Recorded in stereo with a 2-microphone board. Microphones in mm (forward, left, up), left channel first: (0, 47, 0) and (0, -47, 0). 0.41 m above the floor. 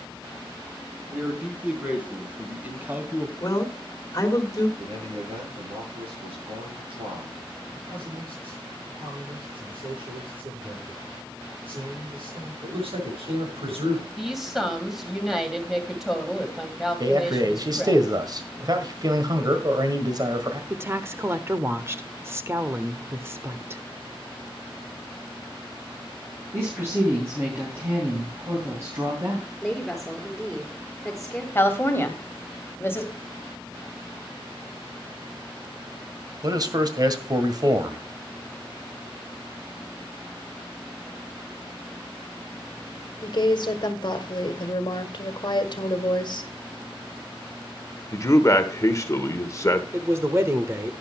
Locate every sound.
1.1 s a man speaking: 10° right (ahead or behind), 4 m; by 3.3 s 20° right (ahead or behind), 2.5 m
3.4 s a man speaking: 35° left (ahead or behind), 1.8 m
4.8 s a man speaking: 75° right (ahead or behind), 8 m
7.7 s a man speaking: 70° right (ahead or behind), 8.5 m
12.6 s a man speaking: 75° right (ahead or behind), 7.5 m
14.2 s a woman speaking: 5° right (ahead or behind), 3 m
17.0 s a man speaking: 45° right (ahead or behind), 1.5 m
20.7 s a woman speaking: 30° right (ahead or behind), 0.9 m
26.5 s a woman speaking: 30° right (ahead or behind), 3.5 m
29.6 s a woman speaking: centre (ahead or behind), 5.5 m
31.6 s a woman speaking: 25° left (ahead or behind), 2 m
36.4 s a man speaking: 45° right (ahead or behind), 1.8 m
43.2 s a woman speaking: 50° left (ahead or behind), 1.6 m
48.1 s a man speaking: 35° left (ahead or behind), 1.2 m
49.9 s a man speaking: 30° right (ahead or behind), 1.4 m